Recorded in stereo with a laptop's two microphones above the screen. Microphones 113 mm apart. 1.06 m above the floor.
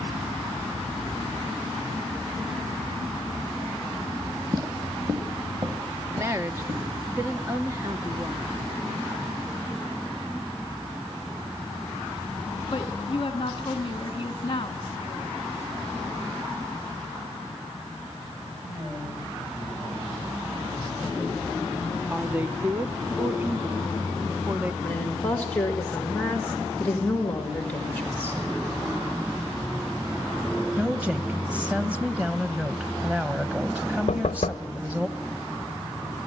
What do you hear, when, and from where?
4.5 s footsteps: 30° right (ahead or behind), 2.5 m; by 6.8 s 40° right (ahead or behind), 4.5 m
6.1 s a woman speaking: 25° right (ahead or behind), 0.8 m
12.7 s a woman speaking: 45° left (ahead or behind), 1.5 m
18.6 s a man speaking: 25° right (ahead or behind), 6.5 m
22.1 s a woman speaking: 15° right (ahead or behind), 0.6 m
24.8 s a woman speaking: 15° left (ahead or behind), 2.0 m
30.8 s a woman speaking: 10° right (ahead or behind), 1.1 m
34.1 s knocking: 65° left (ahead or behind), 0.6 m